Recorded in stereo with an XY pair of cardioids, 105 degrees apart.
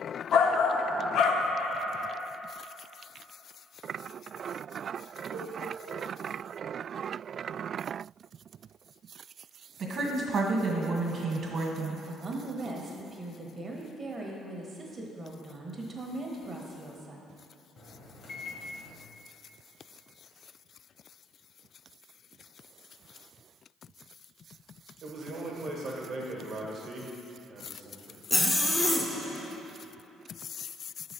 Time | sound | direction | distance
0.3 | a shout | 65° left | 0.9 m
5.3 | a cowbell | 70° left | 1.6 m
9.8 | a woman speaking | 50° right | 1.6 m
12.1 | a woman speaking | 35° right | 1.2 m
17.8 | a microwave | 55° left | 1.2 m
25.0 | a man speaking | 55° right | 1.4 m
28.3 | a zipper | 10° left | 0.7 m